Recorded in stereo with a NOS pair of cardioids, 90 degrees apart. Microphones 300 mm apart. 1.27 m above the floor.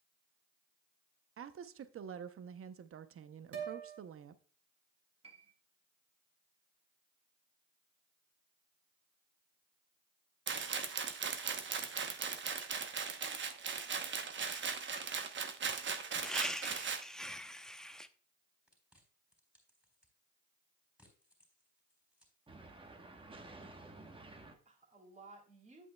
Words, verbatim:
Athos took the letter from the hands of D'Artagnan, approached the lamp, a lot you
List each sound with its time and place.
1.4 s a woman speaking: 45° right, 0.7 m
3.5 s a guitar: 50° right, 2 m
5.2 s a piano: 20° right, 1.2 m
10.5 s a rattle: 40° right, 0.9 m
16.2 s laughter: straight ahead, 0.7 m
18.7 s chewing: 5° right, 3.5 m
22.5 s an explosion: 15° right, 1.1 m
24.6 s a woman speaking: 25° right, 3 m